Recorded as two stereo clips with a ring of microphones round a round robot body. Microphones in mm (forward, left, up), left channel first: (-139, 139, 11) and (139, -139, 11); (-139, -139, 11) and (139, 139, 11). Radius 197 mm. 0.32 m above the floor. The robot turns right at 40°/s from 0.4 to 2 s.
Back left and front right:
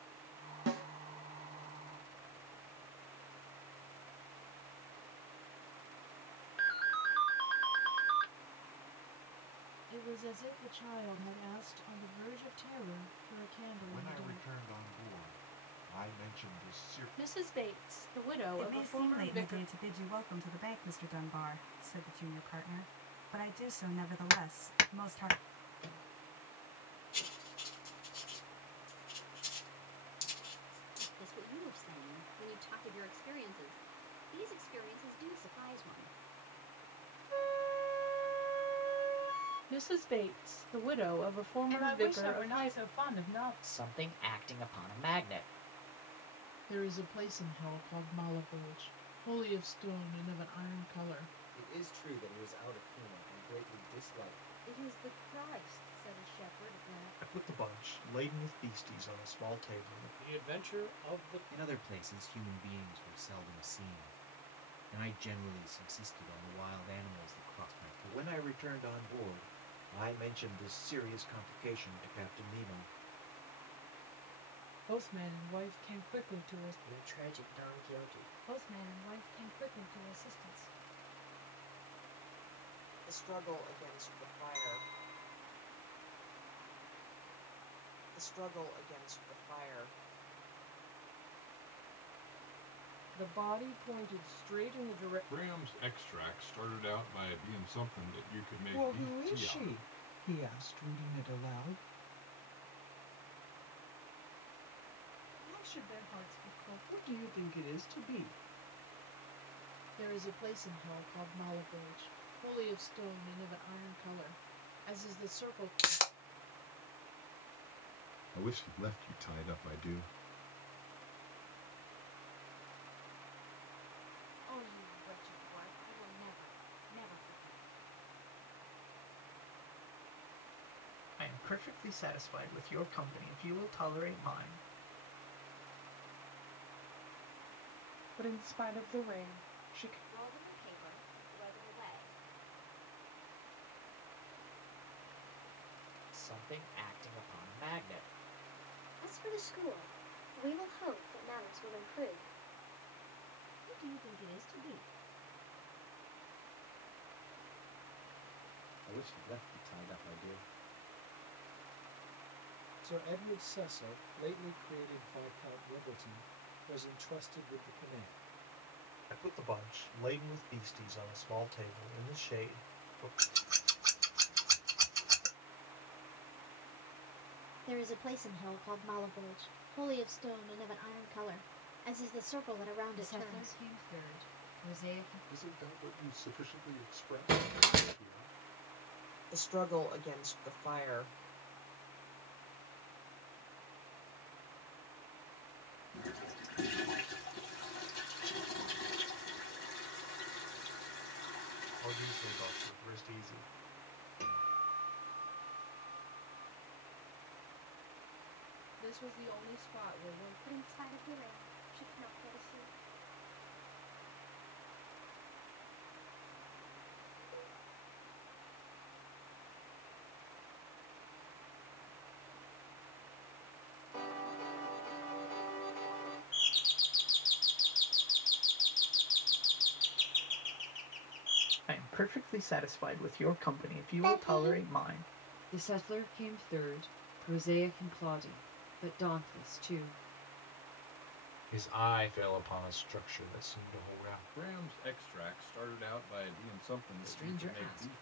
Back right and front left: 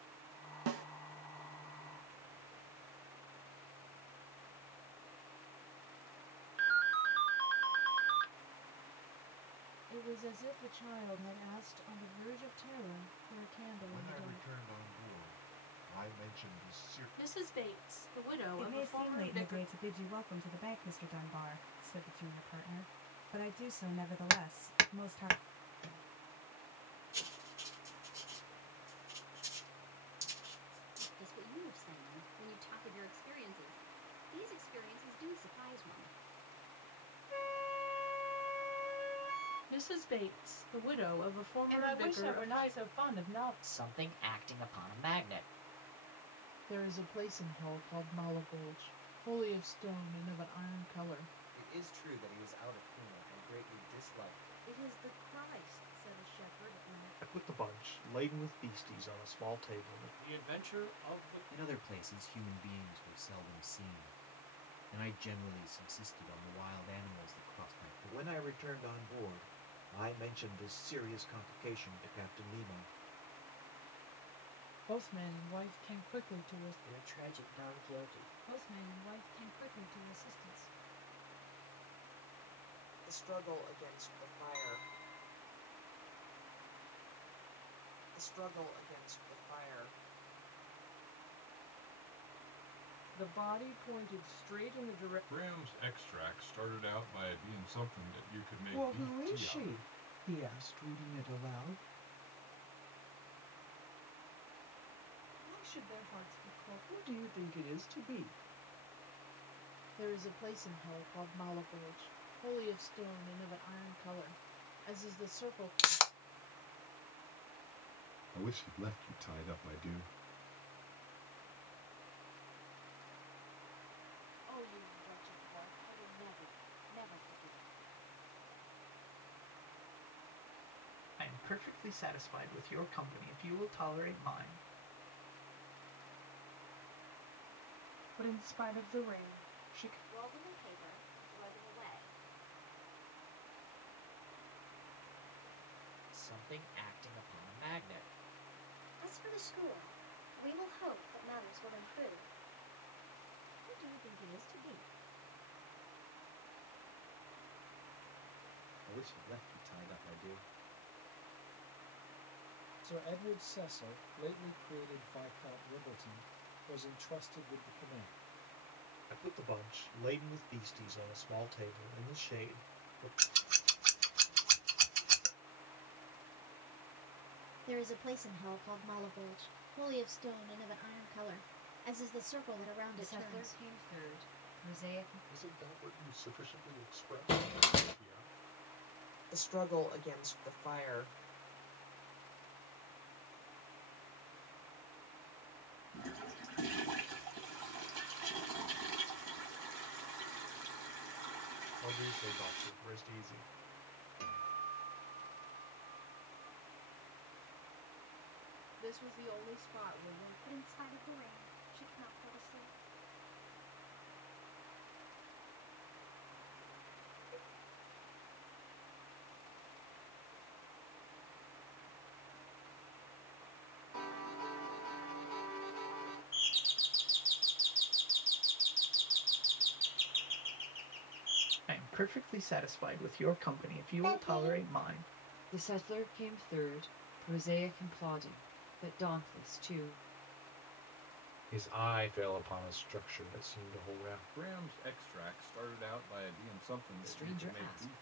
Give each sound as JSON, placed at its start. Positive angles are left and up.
{"t": 0.7, "sound": "a snare drum", "azimuth_deg": 15, "distance_m": 0.5}
{"t": 6.6, "sound": "a ringtone", "azimuth_deg": 45, "distance_m": 0.7}
{"t": 9.9, "sound": "a woman speaking", "azimuth_deg": -30, "distance_m": 1.4}
{"t": 13.8, "sound": "a man speaking", "azimuth_deg": 90, "distance_m": 1.6}
{"t": 17.2, "sound": "a woman speaking", "azimuth_deg": -135, "distance_m": 1.2}
{"t": 18.6, "sound": "a woman speaking", "azimuth_deg": -30, "distance_m": 1.2}
{"t": 24.3, "sound": "hammering", "azimuth_deg": 80, "distance_m": 1.1}
{"t": 25.8, "sound": "a microwave", "azimuth_deg": 80, "distance_m": 0.8}
{"t": 27.1, "sound": "writing", "azimuth_deg": 115, "distance_m": 0.8}
{"t": 31.2, "sound": "a woman speaking", "azimuth_deg": 15, "distance_m": 0.9}
{"t": 37.3, "sound": "a flute", "azimuth_deg": -160, "distance_m": 1.2}
{"t": 39.7, "sound": "a woman speaking", "azimuth_deg": -140, "distance_m": 1.0}
{"t": 41.7, "sound": "a woman speaking", "azimuth_deg": 135, "distance_m": 1.5}
{"t": 43.6, "sound": "a man speaking", "azimuth_deg": 50, "distance_m": 1.1}
{"t": 46.7, "sound": "a woman speaking", "azimuth_deg": 150, "distance_m": 0.9}
{"t": 51.5, "sound": "a man speaking", "azimuth_deg": 70, "distance_m": 1.5}
{"t": 54.7, "sound": "a woman speaking", "azimuth_deg": 65, "distance_m": 1.2}
{"t": 57.2, "sound": "a man speaking", "azimuth_deg": 140, "distance_m": 1.0}
{"t": 60.2, "sound": "a man speaking", "azimuth_deg": 15, "distance_m": 1.2}
{"t": 61.5, "sound": "a man speaking", "azimuth_deg": -85, "distance_m": 1.0}
{"t": 68.0, "sound": "a man speaking", "azimuth_deg": -20, "distance_m": 0.9}
{"t": 74.9, "sound": "a woman speaking", "azimuth_deg": -70, "distance_m": 0.9}
{"t": 76.8, "sound": "a man speaking", "azimuth_deg": -65, "distance_m": 1.4}
{"t": 78.5, "sound": "a woman speaking", "azimuth_deg": -140, "distance_m": 1.7}
{"t": 83.1, "sound": "a woman speaking", "azimuth_deg": 175, "distance_m": 1.3}
{"t": 84.5, "sound": "a clink", "azimuth_deg": -160, "distance_m": 1.0}
{"t": 88.2, "sound": "a woman speaking", "azimuth_deg": 45, "distance_m": 1.0}
{"t": 93.2, "sound": "a woman speaking", "azimuth_deg": -105, "distance_m": 1.0}
{"t": 95.3, "sound": "a man speaking", "azimuth_deg": 125, "distance_m": 1.8}
{"t": 98.7, "sound": "a woman speaking", "azimuth_deg": 130, "distance_m": 1.7}
{"t": 105.4, "sound": "a woman speaking", "azimuth_deg": 100, "distance_m": 1.2}
{"t": 106.9, "sound": "a woman speaking", "azimuth_deg": 110, "distance_m": 1.0}
{"t": 110.0, "sound": "a woman speaking", "azimuth_deg": -60, "distance_m": 0.9}
{"t": 115.8, "sound": "a pop", "azimuth_deg": -165, "distance_m": 0.5}
{"t": 118.3, "sound": "a man speaking", "azimuth_deg": 130, "distance_m": 1.8}
{"t": 124.5, "sound": "a woman speaking", "azimuth_deg": 110, "distance_m": 1.7}
{"t": 131.2, "sound": "a man speaking", "azimuth_deg": 140, "distance_m": 1.8}
{"t": 138.2, "sound": "a woman speaking", "azimuth_deg": 40, "distance_m": 1.2}
{"t": 140.1, "sound": "a woman speaking", "azimuth_deg": 150, "distance_m": 1.7}
{"t": 146.1, "sound": "a man speaking", "azimuth_deg": 30, "distance_m": 1.1}
{"t": 149.0, "sound": "a woman speaking", "azimuth_deg": 60, "distance_m": 1.6}
{"t": 153.7, "sound": "a woman speaking", "azimuth_deg": 55, "distance_m": 1.7}
{"t": 158.9, "sound": "a man speaking", "azimuth_deg": 70, "distance_m": 0.9}
{"t": 162.8, "sound": "a man speaking", "azimuth_deg": -75, "distance_m": 0.9}
{"t": 169.1, "sound": "a man speaking", "azimuth_deg": 30, "distance_m": 1.4}
{"t": 173.2, "sound": "scissors", "azimuth_deg": 35, "distance_m": 0.7}
{"t": 177.7, "sound": "a woman speaking", "azimuth_deg": 35, "distance_m": 0.8}
{"t": 183.0, "sound": "a woman speaking", "azimuth_deg": 130, "distance_m": 1.9}
{"t": 185.3, "sound": "a man speaking", "azimuth_deg": -10, "distance_m": 1.3}
{"t": 187.3, "sound": "a door slam", "azimuth_deg": -80, "distance_m": 0.7}
{"t": 189.3, "sound": "a woman speaking", "azimuth_deg": 180, "distance_m": 1.3}
{"t": 195.9, "sound": "a toilet flushing", "azimuth_deg": 70, "distance_m": 1.3}
{"t": 201.8, "sound": "a man speaking", "azimuth_deg": 145, "distance_m": 1.8}
{"t": 204.2, "sound": "a guitar", "azimuth_deg": 15, "distance_m": 1.0}
{"t": 208.8, "sound": "a woman speaking", "azimuth_deg": 85, "distance_m": 1.0}
{"t": 210.4, "sound": "a woman speaking", "azimuth_deg": 40, "distance_m": 1.6}
{"t": 217.3, "sound": "a cowbell", "azimuth_deg": 120, "distance_m": 1.3}
{"t": 223.9, "sound": "a piano", "azimuth_deg": 35, "distance_m": 1.4}
{"t": 226.3, "sound": "a doorbell", "azimuth_deg": 115, "distance_m": 1.4}
{"t": 231.7, "sound": "a man speaking", "azimuth_deg": 60, "distance_m": 0.9}
{"t": 234.0, "sound": "a child speaking", "azimuth_deg": -25, "distance_m": 0.6}
{"t": 235.5, "sound": "a woman speaking", "azimuth_deg": -175, "distance_m": 0.9}
{"t": 241.5, "sound": "a man speaking", "azimuth_deg": 130, "distance_m": 1.3}
{"t": 244.3, "sound": "a man speaking", "azimuth_deg": 115, "distance_m": 0.9}
{"t": 247.0, "sound": "a man speaking", "azimuth_deg": 170, "distance_m": 0.9}